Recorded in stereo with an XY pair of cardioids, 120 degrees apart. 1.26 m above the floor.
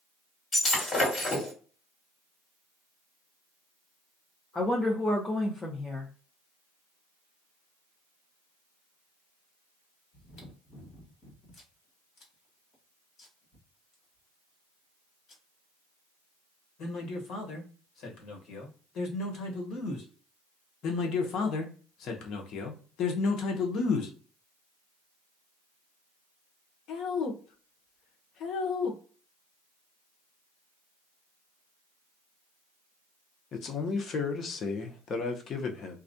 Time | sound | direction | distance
0.5 | breaking glass | 30° left | 1.7 m
4.5 | a woman speaking | 25° left | 0.7 m
10.1 | chewing | 55° left | 1.4 m
16.8 | a man speaking | 65° left | 1.3 m
20.8 | a man speaking | 60° left | 0.7 m
26.9 | a woman speaking | 70° left | 0.7 m
33.5 | a man speaking | 45° left | 0.7 m